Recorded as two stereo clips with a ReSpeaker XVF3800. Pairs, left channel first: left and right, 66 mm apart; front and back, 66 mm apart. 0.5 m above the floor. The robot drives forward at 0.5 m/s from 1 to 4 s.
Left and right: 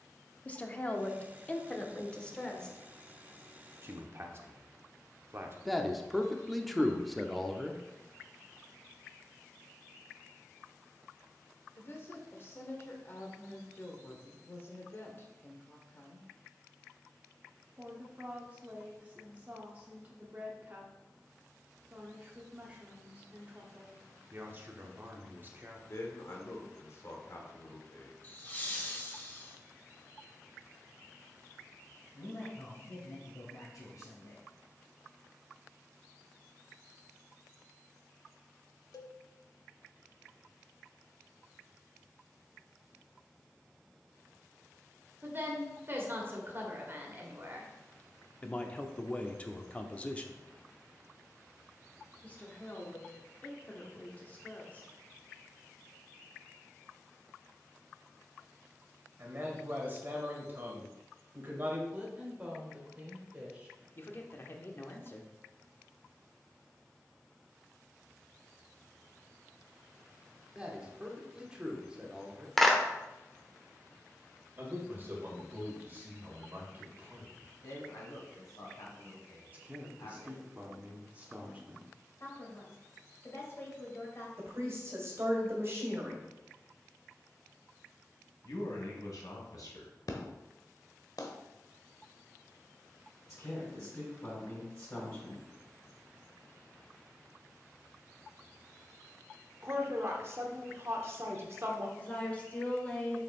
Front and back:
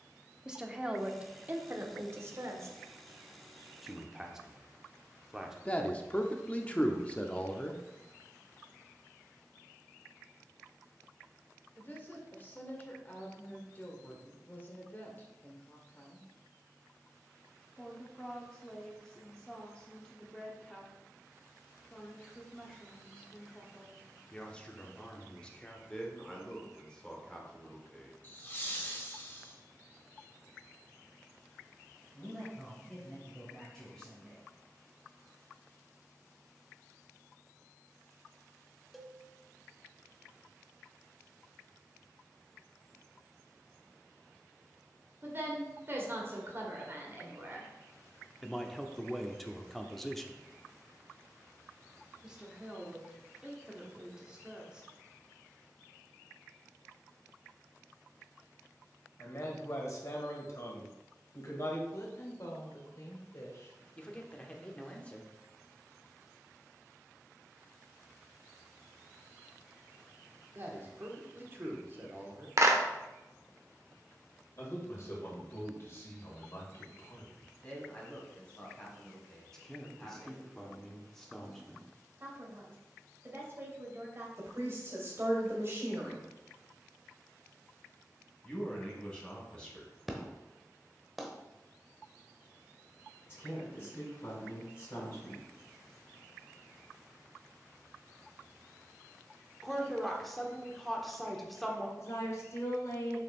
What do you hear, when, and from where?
0.5 s a woman speaking: 120° left, 0.8 m; by 2.8 s 165° left, 1.3 m
3.8 s a man speaking: 95° right, 0.9 m; by 5.5 s 100° right, 0.9 m
5.7 s a man speaking: straight ahead, 0.6 m
11.8 s a woman speaking: 55° left, 1.6 m
17.8 s a woman speaking: 65° right, 1.1 m
24.3 s a man speaking: 65° right, 1.1 m
25.9 s a man speaking: 75° left, 1.7 m
28.2 s laughter: 45° left, 1.0 m
32.1 s a man speaking: 85° left, 2.5 m
38.9 s a cowbell: 90° left, 0.5 m
45.2 s a woman speaking: 135° right, 1.6 m
48.4 s a man speaking: 85° left, 0.7 m
52.2 s a woman speaking: 120° left, 1.1 m
59.2 s a man speaking: 35° right, 1.9 m
61.9 s a woman speaking: 25° right, 1.5 m
64.0 s a man speaking: 65° left, 1.0 m
70.5 s a man speaking: 155° right, 1.3 m
72.6 s a clap: 175° left, 0.9 m
74.6 s a man speaking: 35° right, 2.5 m
77.6 s a man speaking: 75° left, 3 m
79.5 s a man speaking: 75° right, 1.2 m
82.2 s a woman speaking: 130° left, 2 m
84.4 s a woman speaking: 140° right, 1.9 m
88.4 s a man speaking: 75° left, 3 m
90.1 s an explosion: 95° left, 0.9 m
93.2 s a man speaking: 50° left, 3.5 m
99.6 s a woman speaking: 85° right, 1.2 m
102.0 s a woman speaking: 25° left, 1.9 m